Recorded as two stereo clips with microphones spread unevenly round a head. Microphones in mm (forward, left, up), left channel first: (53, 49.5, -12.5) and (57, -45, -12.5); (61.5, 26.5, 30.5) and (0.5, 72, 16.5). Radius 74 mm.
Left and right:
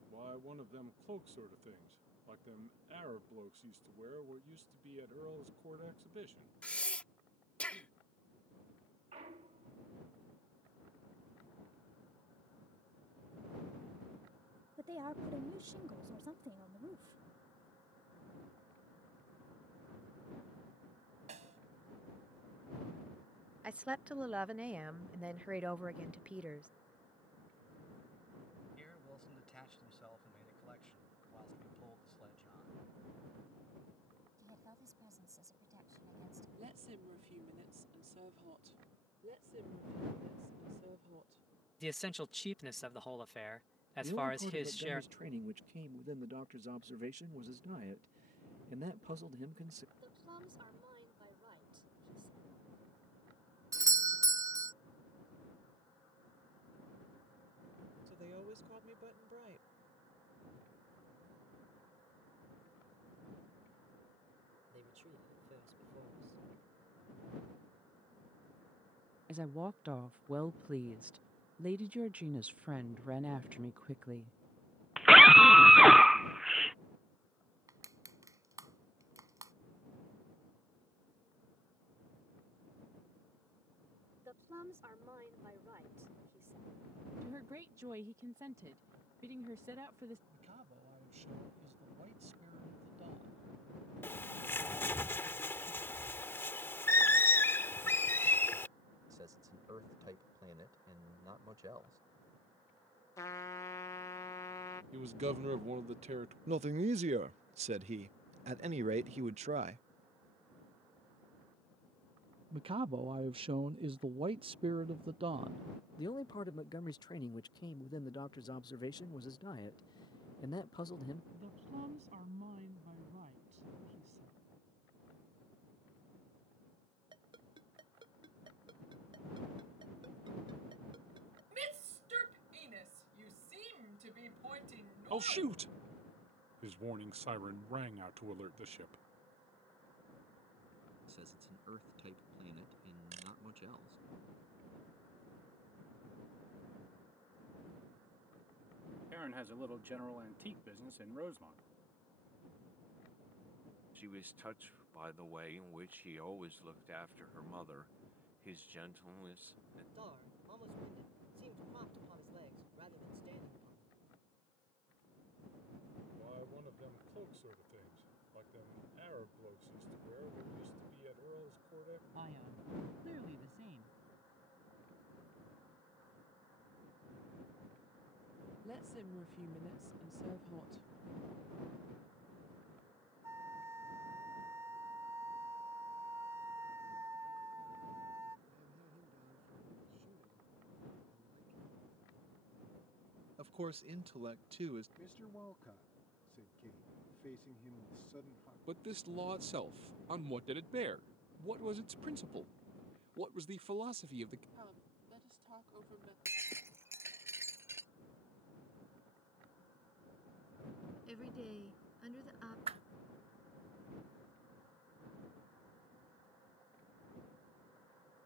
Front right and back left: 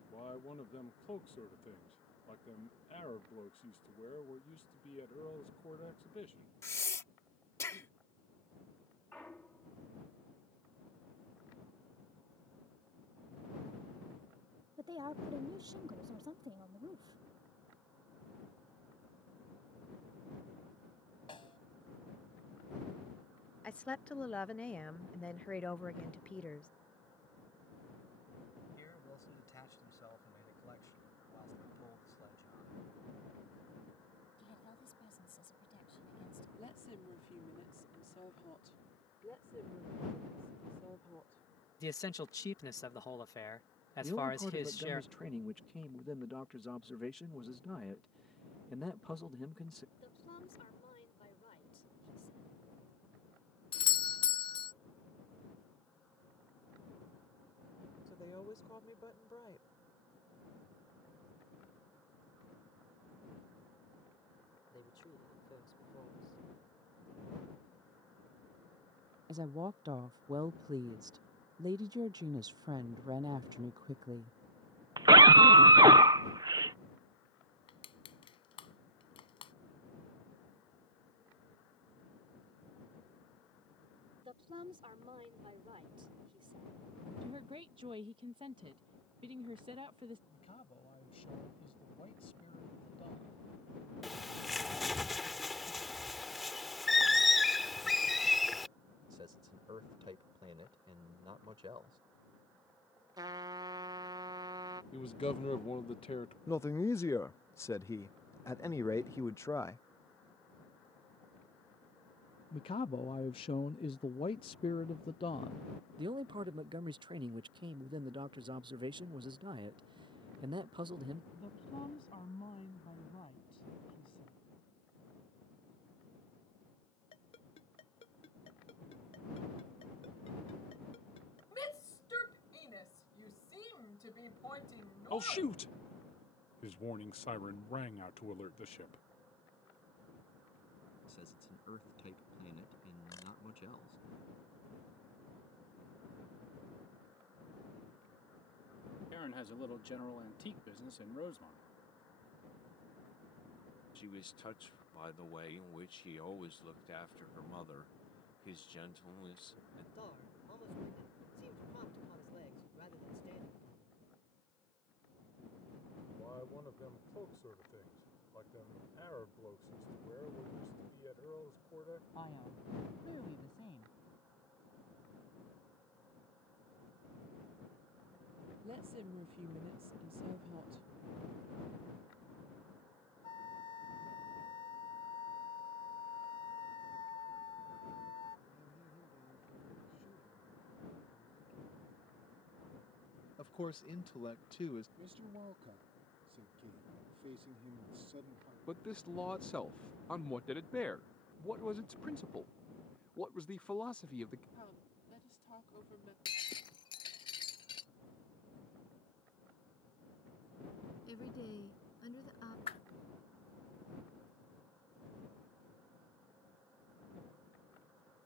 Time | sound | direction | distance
0.1 | a man speaking | 85° right | ?
6.6 | breathing | 15° left | ?
9.1 | a clunk | 115° right | ?
14.8 | a woman speaking | 150° right | ?
21.3 | a snare drum | 95° right | ?
23.6 | a woman speaking | 25° right | ?
28.8 | a man speaking | 10° left | ?
34.4 | a woman speaking | 30° right | ?
36.6 | a woman speaking | 85° right | ?
39.2 | a woman speaking | 115° right | ?
41.8 | a man speaking | 5° left | ?
44.0 | a man speaking | 125° right | ?
50.0 | a woman speaking | 50° right | ?
53.7 | a doorbell | 30° right | ?
58.1 | a woman speaking | 100° right | ?
64.7 | a man speaking | 100° right | ?
69.3 | a woman speaking | 160° right | ?
75.0 | a scream | 175° right | ?
77.7 | crushing | 30° right | ?
84.2 | a woman speaking | 160° right | ?
87.2 | a woman speaking | 160° right | ?
90.3 | a man speaking | 85° right | ?
94.0 | a bird | 40° left | ?
99.1 | a man speaking | 155° right | ?
103.2 | a trumpet | 125° left | ?
104.9 | a man speaking | 90° right | ?
106.5 | a man speaking | 105° right | ?
112.5 | a man speaking | 60° right | ?
116.0 | a man speaking | 130° left | ?
121.3 | a woman speaking | 90° right | ?
127.1 | a ringtone | 50° right | ?
131.5 | a shout | 105° right | ?
135.1 | a man speaking | 70° right | ?
141.1 | a man speaking | 70° right | ?
143.1 | a camera shutter | 105° right | ?
149.1 | a man speaking | 20° right | ?
153.9 | a man speaking | 15° right | ?
159.9 | a man speaking | 65° right | ?
166.2 | a man speaking | 105° right | ?
172.2 | a man speaking | 100° right | ?
178.6 | a woman speaking | 175° right | ?
183.2 | a flute | 25° right | ?
188.5 | a man speaking | 75° right | ?
193.4 | a man speaking | 75° right | ?
195.0 | a man speaking | 170° left | ?
198.7 | a man speaking | 115° right | ?
204.6 | a woman speaking | 60° right | ?
206.2 | breaking glass | 20° right | ?
211.1 | a woman speaking | 5° right | ?
212.7 | a whoosh | 65° right | ?